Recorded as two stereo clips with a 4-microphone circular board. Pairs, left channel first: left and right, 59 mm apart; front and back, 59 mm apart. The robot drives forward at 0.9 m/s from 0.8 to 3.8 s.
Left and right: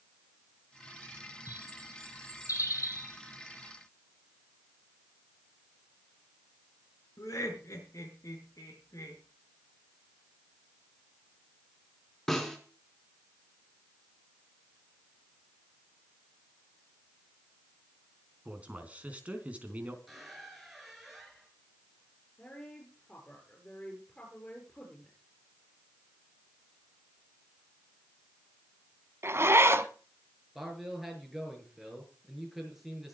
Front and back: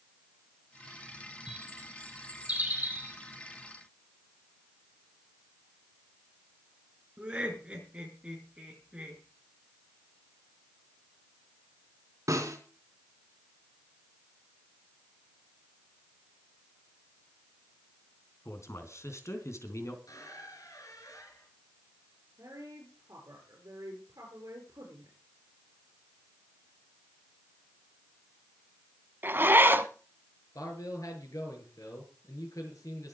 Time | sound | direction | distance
1.5 | a bird | 100° left | 3.5 m
7.2 | laughter | 110° left | 5.5 m
12.3 | a snare drum | 170° left | 4 m
18.4 | a man speaking | 25° right | 3 m
20.1 | a squeak | 5° right | 4 m
22.4 | a woman speaking | 155° left | 6.5 m
29.2 | a zipper | 130° right | 1.0 m
30.6 | a man speaking | 5° right | 6.5 m